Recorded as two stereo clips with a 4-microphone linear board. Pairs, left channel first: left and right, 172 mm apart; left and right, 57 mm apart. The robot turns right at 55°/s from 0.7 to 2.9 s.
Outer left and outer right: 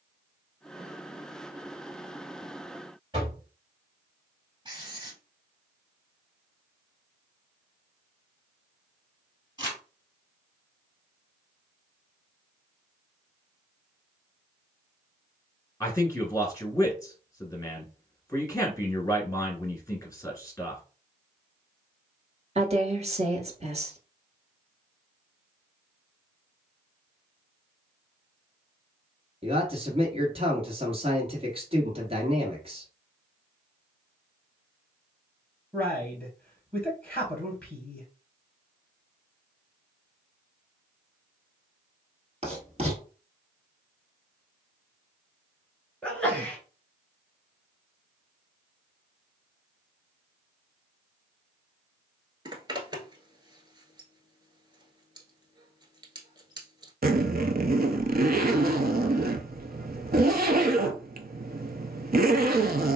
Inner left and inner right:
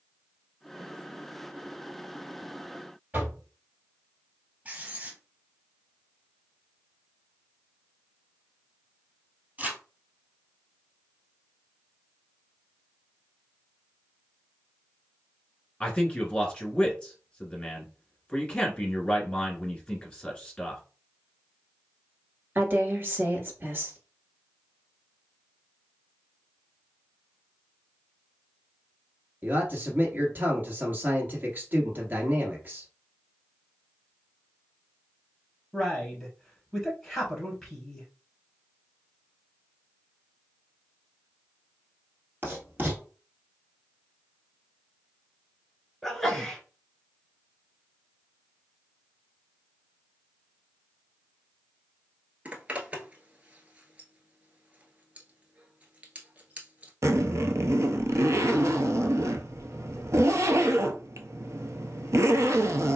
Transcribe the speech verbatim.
"I think you have lost your wits," said the man, "for you can't be in your right mind when you think of such stuff." "I dare say it's best." "You ought to submit your tongue to some scientific student of dynamics." Pride, with a capital P.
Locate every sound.
3.1 s knocking: 30° right (ahead or behind), 2 m
4.7 s writing: 25° right (ahead or behind), 2 m
9.6 s crumpling: 25° right (ahead or behind), 2 m
15.8 s a man speaking: 20° left (ahead or behind), 1.1 m
22.6 s a woman speaking: 40° right (ahead or behind), 1.5 m
29.4 s a man speaking: 35° right (ahead or behind), 1.6 m
35.7 s a man speaking: 5° left (ahead or behind), 1.6 m
42.4 s writing: 35° right (ahead or behind), 1.5 m
46.0 s a sneeze: 10° left (ahead or behind), 1.2 m
52.5 s a zipper: 25° right (ahead or behind), 0.8 m
57.0 s a zipper: 60° right (ahead or behind), 0.5 m